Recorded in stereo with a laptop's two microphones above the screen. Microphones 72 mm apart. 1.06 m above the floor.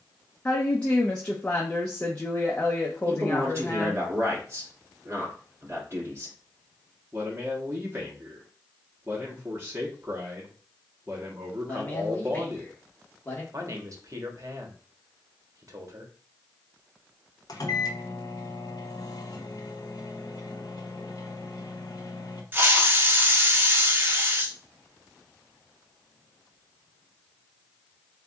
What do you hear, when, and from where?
0.5 s a woman speaking: 15° left (ahead or behind), 0.8 m
3.1 s a man speaking: 45° right (ahead or behind), 2.5 m
7.1 s a man speaking: 30° right (ahead or behind), 1.1 m
11.7 s a man speaking: 25° left (ahead or behind), 1.3 m
13.5 s a man speaking: 50° right (ahead or behind), 1.1 m
17.5 s a microwave: 55° left (ahead or behind), 0.7 m
22.5 s a hiss: 30° right (ahead or behind), 0.8 m